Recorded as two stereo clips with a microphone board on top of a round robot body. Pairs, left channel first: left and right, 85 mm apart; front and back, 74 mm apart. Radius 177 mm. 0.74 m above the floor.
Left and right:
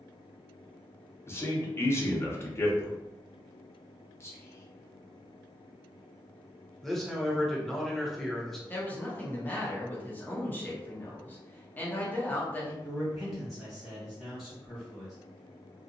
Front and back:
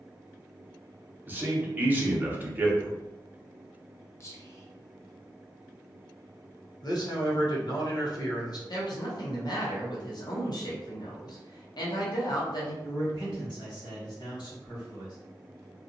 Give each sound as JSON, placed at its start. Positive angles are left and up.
{"t": 1.3, "sound": "a man speaking", "azimuth_deg": 130, "distance_m": 1.0}
{"t": 4.2, "sound": "whispering", "azimuth_deg": 40, "distance_m": 1.1}
{"t": 6.8, "sound": "a man speaking", "azimuth_deg": 5, "distance_m": 1.1}
{"t": 8.7, "sound": "a woman speaking", "azimuth_deg": 20, "distance_m": 0.9}
{"t": 12.8, "sound": "a man speaking", "azimuth_deg": -10, "distance_m": 1.7}